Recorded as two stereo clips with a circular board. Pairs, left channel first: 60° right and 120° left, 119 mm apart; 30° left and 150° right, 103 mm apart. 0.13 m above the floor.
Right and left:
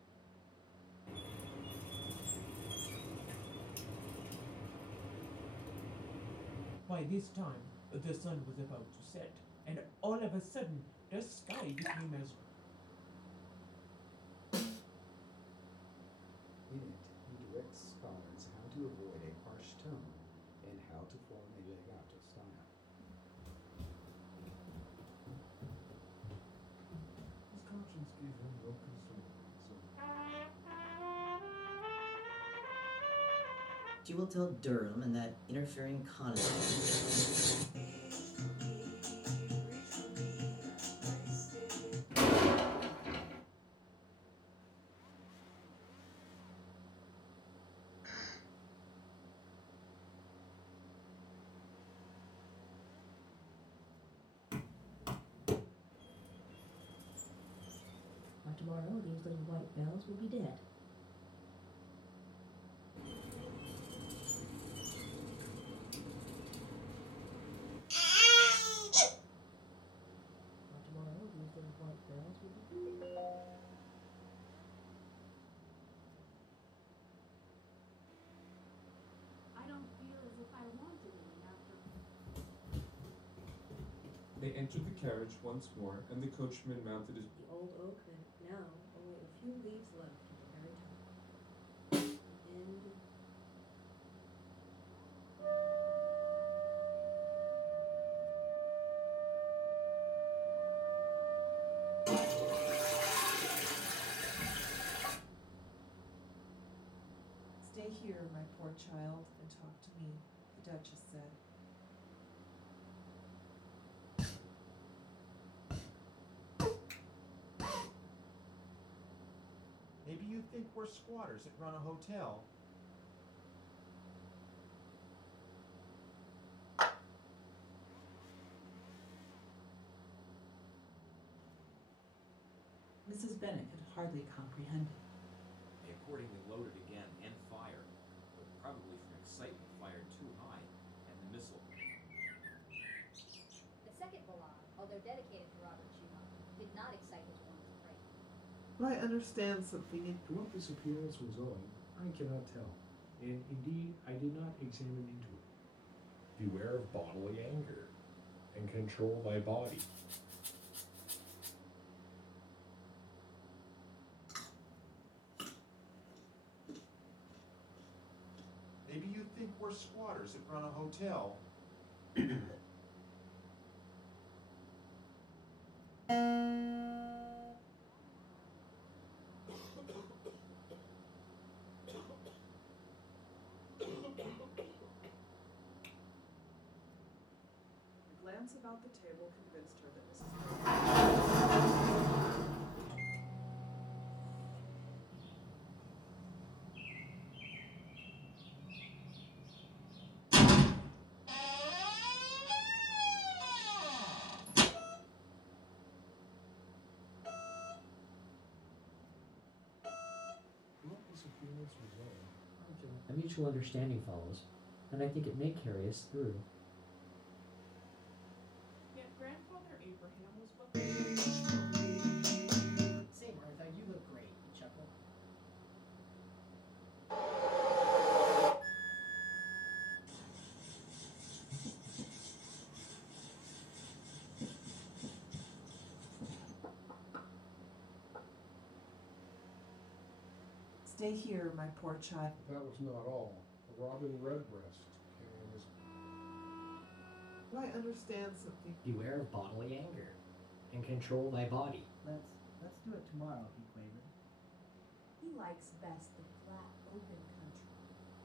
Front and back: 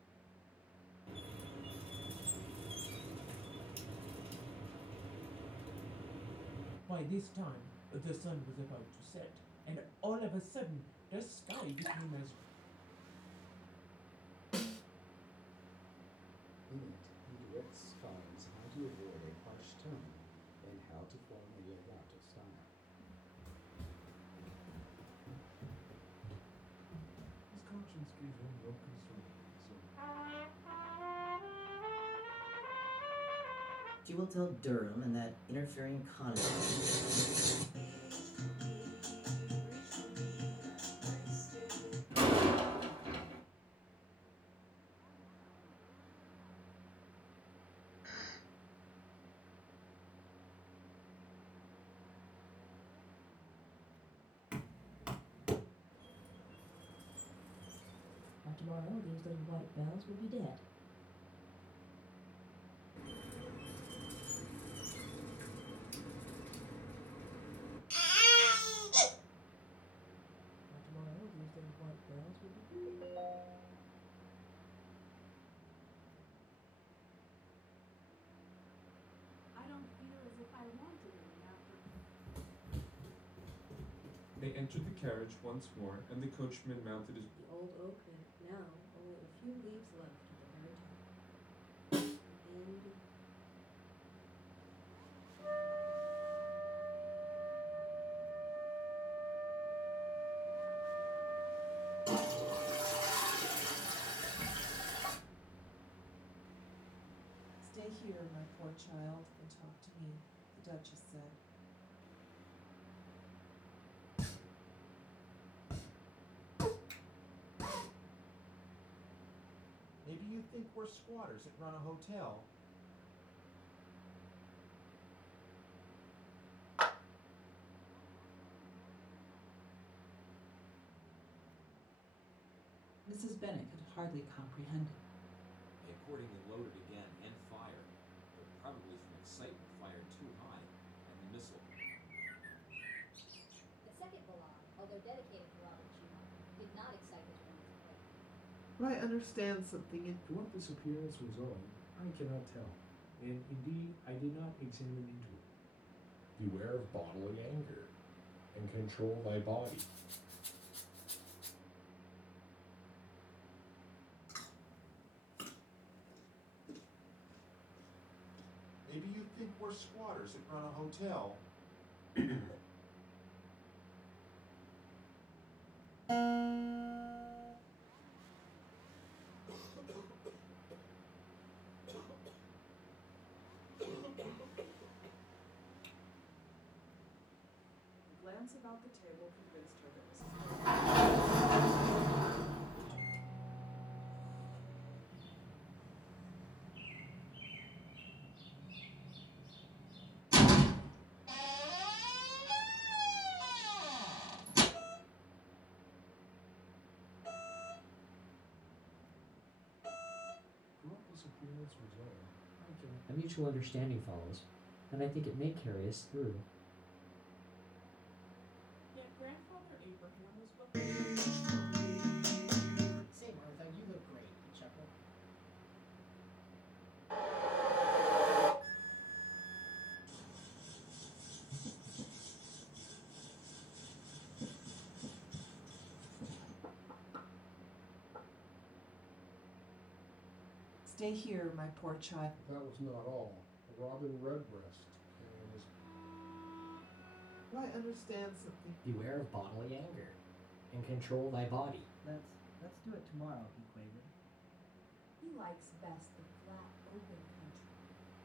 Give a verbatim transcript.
By this time, the sun was about to set, and all of a sudden, the sky became as In it, he directs scholars how to avoid a harsh tone and how to form a legato style. His conscience gave him no concern, so... You will tell Durham and that interfering economy. By tomorrow, these little white bells will be dead. I don't feel as if I wanted it after. They entered the carriage once more, and the coachman mounted his... The old oak had now only a few leaves left at the very top. And... Stay here, my poor child, and talk to me, the Duchess said. Maybe you think we're squatters that run a hotel. Missus Bennet could hardly comprehend it. They accordingly loaded again and fired, but probably from excitement fired too high, and the missile. The second barrage, although dedicated to Robert Schumann, did not excite his woman's play. But I understand something in... To what this appearance was owing, I cannot tell, and indeed I did not examine into it. Beware of bodily anger, and control thy body. Maybe you think we're squatters that run a hotel. A glance about the table convinced her that Missus A mutual understanding follows, and I think it may carry us through. Yet Grandfather Abraham was looking. Say, Martha, you look great, he chuckled. Stay here, my poor child. That was not all. A robin redbreast came in his... Do I understand something? Beware of bodily anger, and control thy body. Let's let's do it tomorrow, he quavered. He likes best the flat, open country.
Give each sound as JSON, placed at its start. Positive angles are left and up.
{"t": 1.1, "sound": "a squeak", "azimuth_deg": -130, "distance_m": 0.6}
{"t": 6.9, "sound": "a woman speaking", "azimuth_deg": -145, "distance_m": 2.5}
{"t": 11.5, "sound": "dripping", "azimuth_deg": -140, "distance_m": 0.5}
{"t": 14.5, "sound": "a snare drum", "azimuth_deg": -50, "distance_m": 0.9}
{"t": 16.7, "sound": "a man speaking", "azimuth_deg": -160, "distance_m": 2.5}
{"t": 23.0, "sound": "running footsteps", "azimuth_deg": 85, "distance_m": 1.5}
{"t": 27.5, "sound": "a man speaking", "azimuth_deg": 130, "distance_m": 1.6}
{"t": 30.0, "sound": "a trumpet", "azimuth_deg": 135, "distance_m": 0.8}
{"t": 34.0, "sound": "a man speaking", "azimuth_deg": 30, "distance_m": 1.2}
{"t": 36.4, "sound": "scissors", "azimuth_deg": -105, "distance_m": 0.8}
{"t": 37.7, "sound": "a guitar", "azimuth_deg": -40, "distance_m": 1.6}
{"t": 42.1, "sound": "a door slam", "azimuth_deg": -135, "distance_m": 1.9}
{"t": 48.0, "sound": "a cough", "azimuth_deg": 165, "distance_m": 1.8}
{"t": 54.5, "sound": "knocking", "azimuth_deg": 135, "distance_m": 1.6}
{"t": 55.9, "sound": "a squeak", "azimuth_deg": 95, "distance_m": 1.1}
{"t": 58.4, "sound": "a woman speaking", "azimuth_deg": -150, "distance_m": 1.7}
{"t": 63.0, "sound": "a squeak", "azimuth_deg": 95, "distance_m": 0.8}
{"t": 67.9, "sound": "a baby crying", "azimuth_deg": 100, "distance_m": 1.2}
{"t": 70.7, "sound": "a woman speaking", "azimuth_deg": -125, "distance_m": 1.7}
{"t": 72.7, "sound": "a ringtone", "azimuth_deg": -170, "distance_m": 2.0}
{"t": 79.5, "sound": "a woman speaking", "azimuth_deg": 60, "distance_m": 1.3}
{"t": 81.9, "sound": "running footsteps", "azimuth_deg": -65, "distance_m": 0.5}
{"t": 84.4, "sound": "a man speaking", "azimuth_deg": 115, "distance_m": 1.7}
{"t": 87.3, "sound": "a woman speaking", "azimuth_deg": -165, "distance_m": 2.0}
{"t": 91.9, "sound": "a snare drum", "azimuth_deg": -155, "distance_m": 1.5}
{"t": 95.4, "sound": "a flute", "azimuth_deg": -95, "distance_m": 0.9}
{"t": 102.1, "sound": "a toilet flushing", "azimuth_deg": -145, "distance_m": 2.5}
{"t": 104.2, "sound": "an explosion", "azimuth_deg": 90, "distance_m": 0.6}
{"t": 107.6, "sound": "a woman speaking", "azimuth_deg": -135, "distance_m": 2.0}
{"t": 114.2, "sound": "a pop", "azimuth_deg": 45, "distance_m": 0.8}
{"t": 116.9, "sound": "a finger snap", "azimuth_deg": 180, "distance_m": 2.0}
{"t": 120.0, "sound": "a man speaking", "azimuth_deg": -150, "distance_m": 2.5}
{"t": 126.8, "sound": "a clap", "azimuth_deg": 145, "distance_m": 1.1}
{"t": 133.1, "sound": "a woman speaking", "azimuth_deg": 180, "distance_m": 1.4}
{"t": 135.8, "sound": "a man speaking", "azimuth_deg": -175, "distance_m": 1.5}
{"t": 141.7, "sound": "a bird", "azimuth_deg": -45, "distance_m": 0.6}
{"t": 143.8, "sound": "a woman speaking", "azimuth_deg": -155, "distance_m": 2.5}
{"t": 148.8, "sound": "a woman speaking", "azimuth_deg": 85, "distance_m": 1.1}
{"t": 150.2, "sound": "a man speaking", "azimuth_deg": 55, "distance_m": 1.5}
{"t": 156.4, "sound": "a man speaking", "azimuth_deg": -175, "distance_m": 1.8}
{"t": 159.7, "sound": "a rattle", "azimuth_deg": 45, "distance_m": 0.9}
{"t": 164.3, "sound": "chewing", "azimuth_deg": 45, "distance_m": 1.3}
{"t": 168.9, "sound": "a man speaking", "azimuth_deg": -165, "distance_m": 2.0}
{"t": 172.2, "sound": "throat clearing", "azimuth_deg": 80, "distance_m": 1.1}
{"t": 176.1, "sound": "a guitar", "azimuth_deg": -165, "distance_m": 2.5}
{"t": 179.5, "sound": "a cough", "azimuth_deg": -120, "distance_m": 2.0}
{"t": 185.8, "sound": "typing on a keyboard", "azimuth_deg": -170, "distance_m": 1.8}
{"t": 188.0, "sound": "a woman speaking", "azimuth_deg": 20, "distance_m": 1.2}
{"t": 190.2, "sound": "a sliding door", "azimuth_deg": 175, "distance_m": 1.6}
{"t": 192.8, "sound": "a microwave", "azimuth_deg": -170, "distance_m": 2.5}
{"t": 195.1, "sound": "a bird", "azimuth_deg": -145, "distance_m": 2.5}
{"t": 200.3, "sound": "a door slam", "azimuth_deg": 170, "distance_m": 1.6}
{"t": 204.7, "sound": "a doorbell", "azimuth_deg": 15, "distance_m": 2.0}
{"t": 210.8, "sound": "a man speaking", "azimuth_deg": 150, "distance_m": 1.3}
{"t": 213.1, "sound": "a man speaking", "azimuth_deg": -175, "distance_m": 1.4}
{"t": 218.9, "sound": "a woman speaking", "azimuth_deg": -135, "distance_m": 2.5}
{"t": 220.7, "sound": "a guitar", "azimuth_deg": 155, "distance_m": 0.5}
{"t": 223.1, "sound": "a man speaking", "azimuth_deg": -175, "distance_m": 2.5}
{"t": 227.1, "sound": "a whoosh", "azimuth_deg": -85, "distance_m": 1.0}
{"t": 228.6, "sound": "a flute", "azimuth_deg": -105, "distance_m": 1.3}
{"t": 230.1, "sound": "scissors", "azimuth_deg": -165, "distance_m": 2.5}
{"t": 236.6, "sound": "knocking", "azimuth_deg": -125, "distance_m": 2.0}
{"t": 240.9, "sound": "a woman speaking", "azimuth_deg": 145, "distance_m": 1.1}
{"t": 242.4, "sound": "a man speaking", "azimuth_deg": -155, "distance_m": 2.5}
{"t": 245.8, "sound": "a violin", "azimuth_deg": -175, "distance_m": 2.0}
{"t": 247.5, "sound": "a woman speaking", "azimuth_deg": -170, "distance_m": 2.5}
{"t": 248.8, "sound": "a man speaking", "azimuth_deg": -165, "distance_m": 1.3}
{"t": 252.0, "sound": "a man speaking", "azimuth_deg": -40, "distance_m": 1.2}
{"t": 255.2, "sound": "a woman speaking", "azimuth_deg": 180, "distance_m": 1.7}